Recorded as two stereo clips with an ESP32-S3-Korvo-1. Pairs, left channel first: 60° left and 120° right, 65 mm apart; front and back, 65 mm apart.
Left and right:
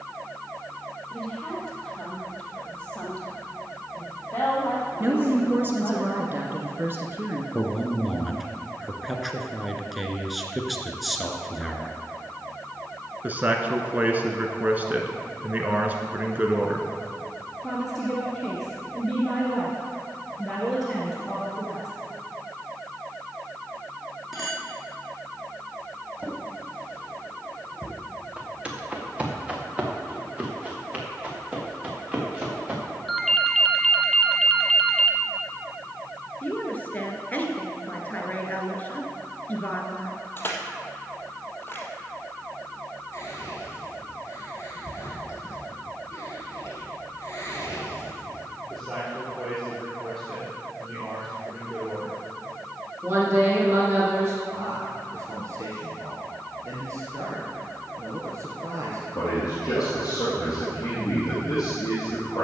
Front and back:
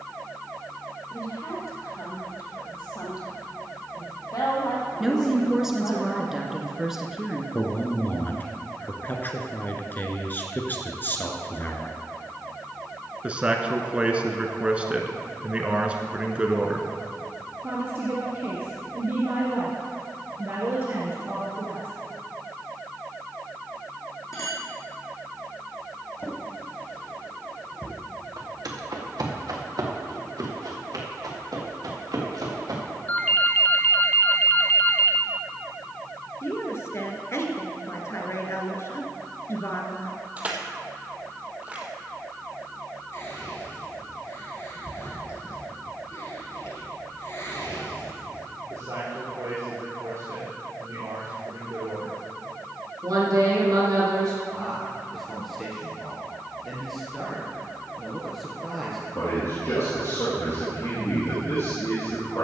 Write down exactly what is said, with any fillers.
It had to come here sometime. It fell like No this. reinforcements arrived after the first appearance. For one moment, her petrified gaze fixed itself there. The sacks will place as requested, and the arms put in good order. Promise to give up haste and be my wife, and I will attend to all the rest. Do you understand anything of my tirade, Alyosha? Ivanova? The sacks will place as requested, and the arms put in good order. One day, among others. Ah, it's from the station hall. Then he started, in a look of surprise. But it's just as certain as it can be that this is the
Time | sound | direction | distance
1.1 | a woman speaking | 20° right | 3 m
5.0 | a woman speaking | 100° right | 1.8 m
7.5 | a man speaking | 30° right | 1.4 m
13.2 | a man speaking | 135° right | 1.3 m
17.6 | a woman speaking | 150° left | 2 m
24.3 | a clink | 35° right | 3.5 m
26.2 | a drawer | 55° right | 3.5 m
28.4 | footsteps | 165° left | 2.5 m
33.1 | a ringtone | 20° right | 1.2 m
36.4 | a woman speaking | 10° left | 1.6 m
40.4 | crushing | 115° left | 1.7 m
43.1 | whispering | 30° left | 3 m
48.7 | a man speaking | 160° left | 4 m
53.0 | a woman speaking | 175° right | 5 m
54.5 | a man speaking | 95° right | 2.5 m
59.1 | a man speaking | 25° left | 3.5 m